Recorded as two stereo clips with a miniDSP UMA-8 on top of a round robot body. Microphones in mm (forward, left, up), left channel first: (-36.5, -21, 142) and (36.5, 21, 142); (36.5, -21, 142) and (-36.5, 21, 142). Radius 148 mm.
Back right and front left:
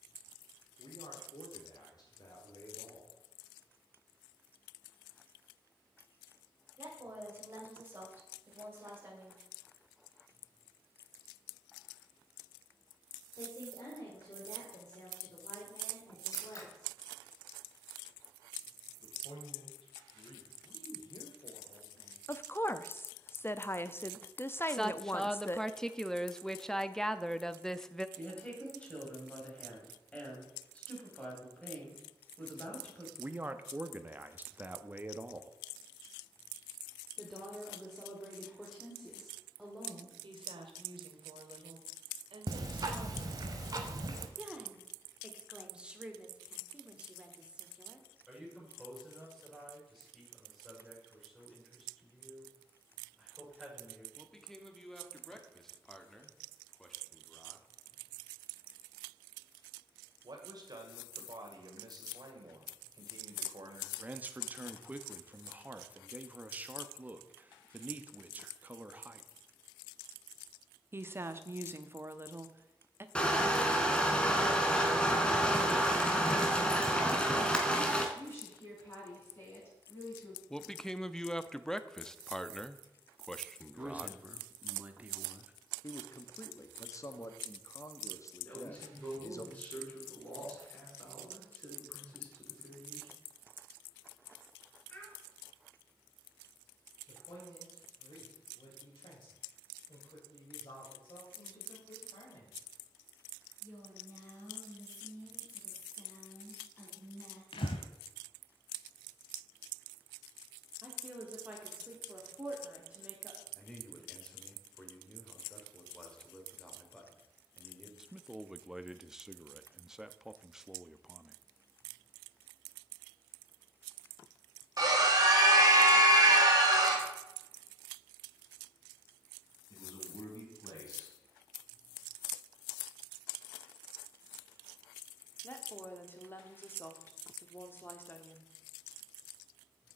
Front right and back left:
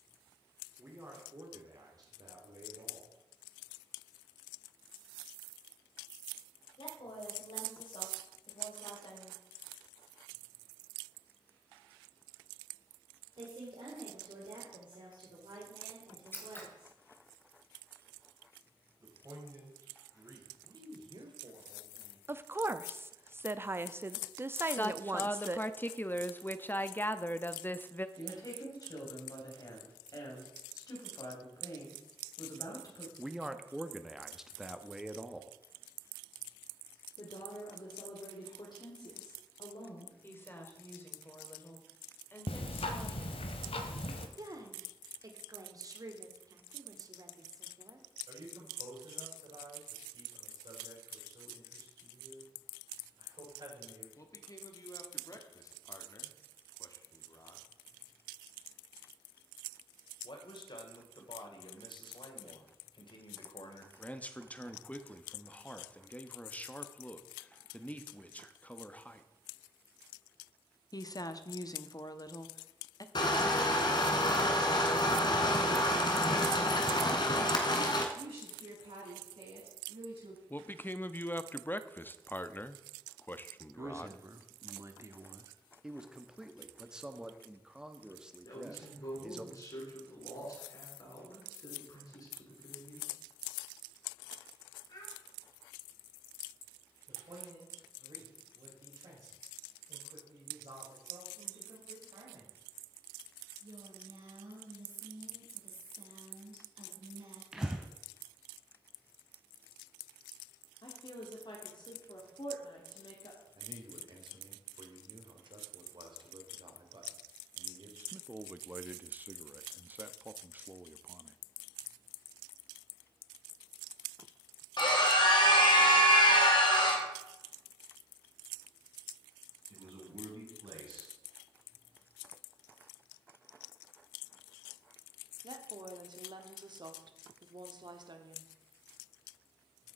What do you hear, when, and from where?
0.8 s a man speaking: 145° right, 2.5 m; by 3.2 s 155° left, 2.5 m
6.8 s a woman speaking: 30° right, 3.5 m
13.4 s a woman speaking: 170° left, 2.5 m
16.3 s scissors: 95° right, 1.8 m
19.0 s a man speaking: 160° right, 3.5 m
20.6 s a woman speaking: straight behind, 2 m
22.3 s a woman speaking: straight behind, 0.7 m
24.7 s a woman speaking: 70° right, 0.8 m
28.2 s a woman speaking: 75° right, 3.5 m
33.2 s a man speaking: 70° left, 0.9 m
37.2 s a woman speaking: 60° right, 2 m
40.2 s a woman speaking: 35° left, 2.5 m
42.5 s ticking: 15° right, 0.8 m
44.4 s a woman speaking: 110° left, 1.7 m
48.3 s a man speaking: 125° left, 6.5 m
54.1 s a man speaking: 65° right, 1.4 m
60.2 s a man speaking: 5° right, 2 m
64.0 s a man speaking: 10° left, 1.0 m
70.9 s a woman speaking: 20° right, 1.0 m
73.2 s crushing: 70° right, 1.0 m
78.2 s a woman speaking: 150° left, 5.5 m
80.5 s a man speaking: 70° right, 0.8 m
83.8 s a man speaking: 100° left, 1.3 m
85.8 s a man speaking: 135° right, 1.2 m
88.5 s a man speaking: 75° right, 6.5 m
94.9 s a child speaking: 70° right, 5 m
97.1 s a man speaking: straight behind, 3.5 m
103.6 s a woman speaking: 155° left, 5.5 m
107.5 s breathing: 125° right, 0.6 m
110.8 s a woman speaking: 40° right, 1.9 m
113.5 s a man speaking: 130° left, 2.5 m
118.0 s a man speaking: 110° left, 0.7 m
124.8 s a scream: 10° right, 3 m
129.7 s a man speaking: 165° left, 5 m
135.4 s a woman speaking: 150° left, 1.6 m